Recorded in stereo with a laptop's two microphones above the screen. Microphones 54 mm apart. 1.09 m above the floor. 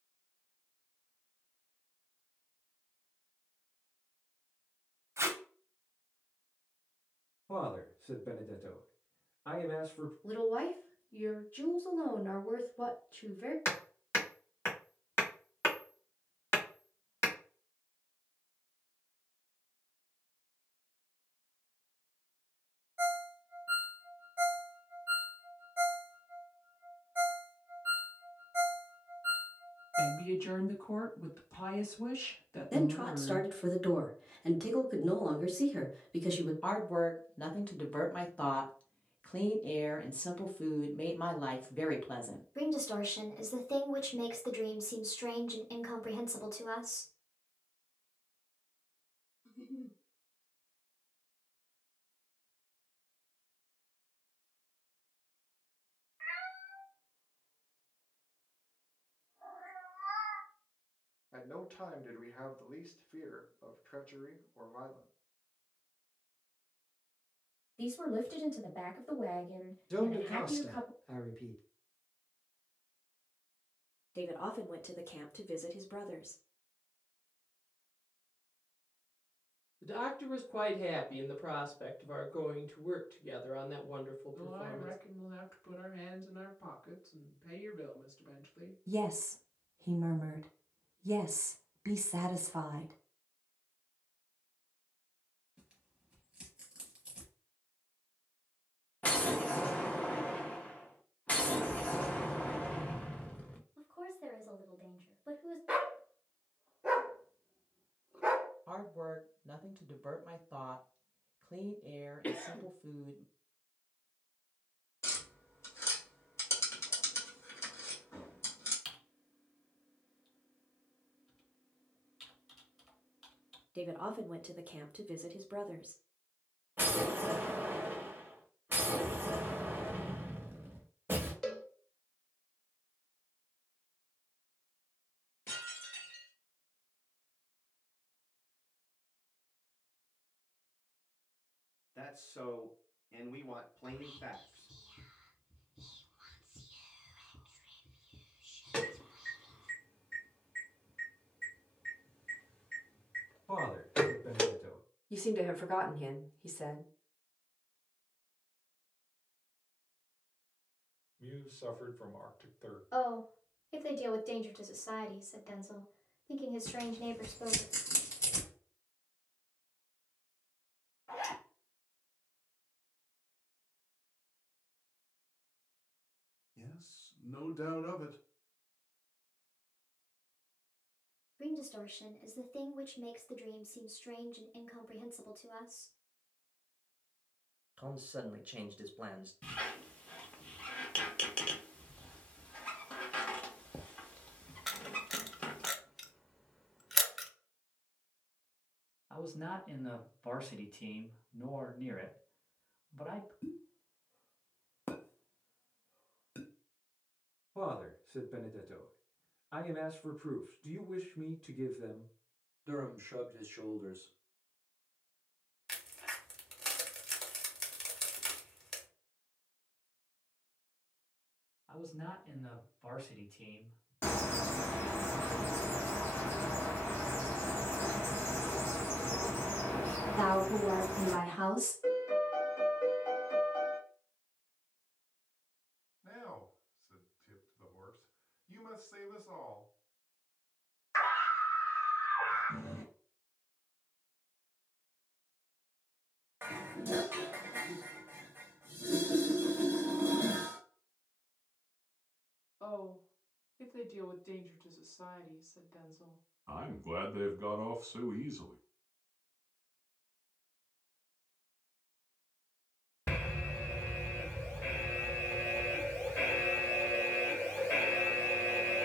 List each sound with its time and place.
5.2 s tape being pulled: 65° right (ahead or behind), 0.6 m
7.5 s a man speaking: 50° left (ahead or behind), 0.8 m
10.2 s a woman speaking: 35° left (ahead or behind), 1.0 m
13.7 s hammering: 55° left (ahead or behind), 1.4 m
23.0 s a ringtone: 40° right (ahead or behind), 0.6 m
30.0 s a woman speaking: 65° left (ahead or behind), 1.1 m
32.7 s a woman speaking: centre (ahead or behind), 0.7 m
36.6 s a woman speaking: 25° left (ahead or behind), 0.6 m
42.5 s a woman speaking: 70° left (ahead or behind), 1.2 m
49.5 s a giggle: 50° left (ahead or behind), 0.9 m
56.2 s a cat meowing: 55° left (ahead or behind), 1.0 m
61.3 s a man speaking: 20° left (ahead or behind), 0.8 m
67.8 s a woman speaking: 55° left (ahead or behind), 1.0 m
69.9 s a man speaking: 10° left (ahead or behind), 0.6 m
74.2 s a woman speaking: 55° left (ahead or behind), 0.8 m
79.8 s a woman speaking: 55° left (ahead or behind), 1.3 m
84.3 s a woman speaking: 65° left (ahead or behind), 1.6 m
88.9 s a woman speaking: 70° right (ahead or behind), 0.6 m
95.6 s tearing paper: 15° right (ahead or behind), 0.7 m
99.0 s an explosion: 30° left (ahead or behind), 0.7 m
103.8 s a woman speaking: 10° right (ahead or behind), 0.8 m
105.7 s a dog barking: 20° right (ahead or behind), 0.5 m
108.7 s a woman speaking: 15° right (ahead or behind), 0.6 m
112.2 s a cough: 25° left (ahead or behind), 0.6 m
115.0 s tapping: 60° left (ahead or behind), 1.1 m
118.8 s typing on a keyboard: centre (ahead or behind), 0.9 m
123.8 s a woman speaking: 30° right (ahead or behind), 0.5 m
126.8 s an explosion: 40° right (ahead or behind), 0.7 m
131.4 s a cowbell: 10° left (ahead or behind), 0.8 m
135.5 s dishes clattering: 50° left (ahead or behind), 1.4 m
141.9 s a man speaking: 65° left (ahead or behind), 1.1 m
143.8 s whispering: 5° right (ahead or behind), 1.0 m
148.7 s an alarm: 15° left (ahead or behind), 0.8 m
153.5 s a man speaking: 75° left (ahead or behind), 1.7 m
155.1 s a woman speaking: 30° left (ahead or behind), 1.4 m
161.2 s a man speaking: 45° left (ahead or behind), 1.4 m
162.9 s a woman speaking: 65° left (ahead or behind), 1.6 m
166.7 s tearing paper: 80° left, 1.2 m
171.1 s a zipper: 85° left, 1.1 m
176.6 s a man speaking: 80° left, 0.8 m
181.4 s a woman speaking: 40° left (ahead or behind), 1.5 m
187.8 s a man speaking: 25° right (ahead or behind), 0.5 m
189.4 s a squeak: 25° left (ahead or behind), 0.7 m
194.7 s a camera shutter: centre (ahead or behind), 0.5 m
199.1 s a man speaking: 15° left (ahead or behind), 1.1 m
203.4 s a pop: 40° left (ahead or behind), 0.5 m
207.6 s a man speaking: 10° left (ahead or behind), 0.9 m
212.7 s a man speaking: 50° right (ahead or behind), 0.6 m
215.7 s a crack: 5° left (ahead or behind), 0.8 m
221.7 s a man speaking: 10° left (ahead or behind), 1.0 m
224.0 s a bird: 45° left (ahead or behind), 0.8 m
230.2 s a woman speaking: 25° left (ahead or behind), 0.9 m
231.8 s a piano: 80° left, 1.5 m
236.0 s a man speaking: 70° left (ahead or behind), 1.9 m
240.9 s a scream: 85° left, 1.3 m
246.4 s dishes clattering: 45° right (ahead or behind), 0.5 m
252.6 s a woman speaking: 60° left (ahead or behind), 1.3 m
256.5 s a man speaking: 70° right (ahead or behind), 0.9 m
263.1 s an alarm: 55° left (ahead or behind), 2.0 m